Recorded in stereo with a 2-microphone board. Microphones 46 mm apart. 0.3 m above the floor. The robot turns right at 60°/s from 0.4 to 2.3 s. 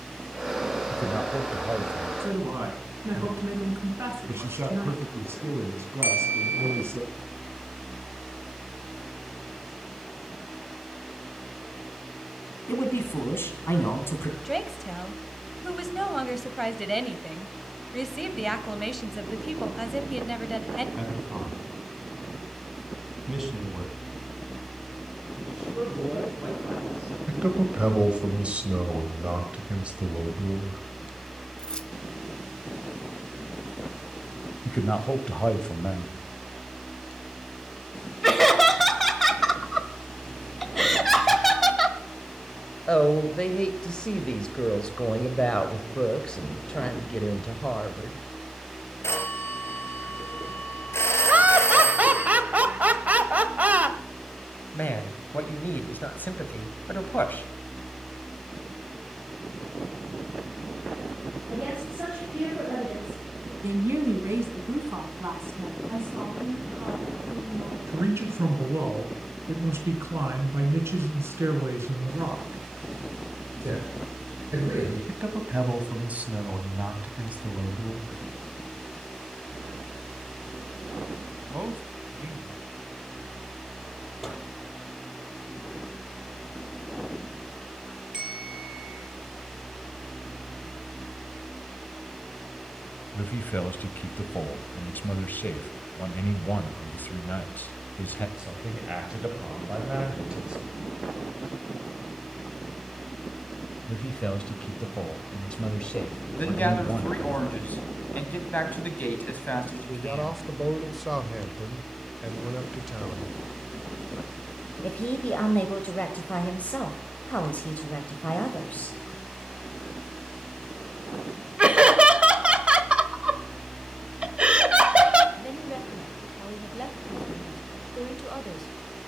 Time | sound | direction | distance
0.9 | a man speaking | 160° left | 1.3 m
2.2 | a woman speaking | 70° right (ahead or behind) | 3.5 m
4.3 | a man speaking | 65° right (ahead or behind) | 2.5 m
6.0 | a bell | 55° right (ahead or behind) | 3 m
12.7 | a man speaking | 60° left (ahead or behind) | 2.5 m
14.4 | a woman speaking | 5° left (ahead or behind) | 1.4 m
21.0 | a man speaking | 5° right (ahead or behind) | 3 m
25.4 | a man speaking | 15° right (ahead or behind) | 3.5 m
27.3 | a man speaking | 25° right (ahead or behind) | 1.5 m
31.6 | keys jangling | 20° left (ahead or behind) | 0.8 m
34.6 | a man speaking | 25° left (ahead or behind) | 1.2 m
38.2 | laughter | 5° left (ahead or behind) | 1.0 m
42.9 | a woman speaking | 20° left (ahead or behind) | 1.0 m
49.0 | a phone ringing | 70° left (ahead or behind) | 3 m
51.3 | laughter | 35° right (ahead or behind) | 1.0 m
54.7 | a man speaking | 45° left (ahead or behind) | 1.6 m
61.5 | a woman speaking | 30° right (ahead or behind) | 7.5 m
63.6 | a woman speaking | 65° right (ahead or behind) | 2.5 m
65.9 | a woman speaking | 40° right (ahead or behind) | 9 m
67.9 | a man speaking | 70° right (ahead or behind) | 3.5 m
73.6 | a man speaking | 65° right (ahead or behind) | 5 m
75.1 | a man speaking | 30° right (ahead or behind) | 2.0 m
81.4 | a man speaking | 45° right (ahead or behind) | 2.0 m
84.2 | a microwave | centre (ahead or behind) | 6.5 m
88.1 | a bell | 20° right (ahead or behind) | 7.5 m
93.1 | a man speaking | 45° left (ahead or behind) | 1.3 m
98.4 | a man speaking | 20° right (ahead or behind) | 1.7 m
103.9 | a man speaking | 25° left (ahead or behind) | 1.0 m
106.4 | a man speaking | 40° left (ahead or behind) | 2 m
109.9 | a man speaking | 5° left (ahead or behind) | 0.9 m
114.8 | a woman speaking | 35° left (ahead or behind) | 1.1 m
121.6 | laughter | 25° right (ahead or behind) | 0.9 m
125.4 | a woman speaking | 5° left (ahead or behind) | 1.0 m